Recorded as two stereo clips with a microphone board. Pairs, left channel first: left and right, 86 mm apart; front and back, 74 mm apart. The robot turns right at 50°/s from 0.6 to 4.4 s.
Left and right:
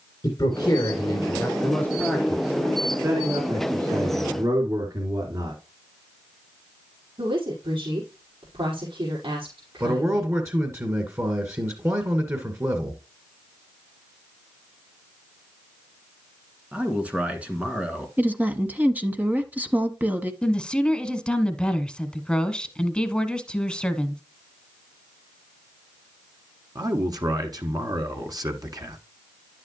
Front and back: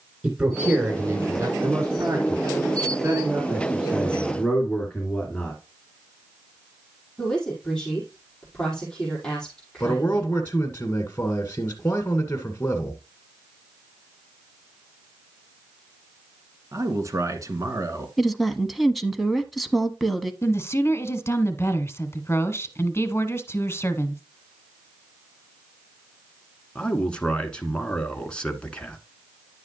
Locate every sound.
0.2 s a man speaking: 100° left, 2.5 m; by 1.5 s 145° left, 2.5 m
1.6 s a man speaking: 145° left, 2.5 m; by 5.6 s 75° right, 2.5 m
7.2 s a woman speaking: 80° right, 4.5 m
9.8 s a man speaking: 50° right, 1.7 m
16.7 s a man speaking: 160° right, 2.0 m
18.2 s a woman speaking: 90° right, 1.1 m
20.4 s a woman speaking: 20° left, 1.2 m
26.8 s a man speaking: 70° right, 1.5 m